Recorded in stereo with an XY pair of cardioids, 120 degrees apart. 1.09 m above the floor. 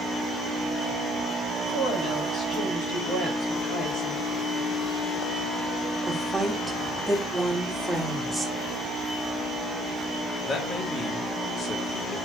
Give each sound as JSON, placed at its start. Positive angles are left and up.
{"t": 1.7, "sound": "a woman speaking", "azimuth_deg": 60, "distance_m": 3.0}
{"t": 6.1, "sound": "a woman speaking", "azimuth_deg": 0, "distance_m": 2.5}
{"t": 10.4, "sound": "a man speaking", "azimuth_deg": 50, "distance_m": 3.0}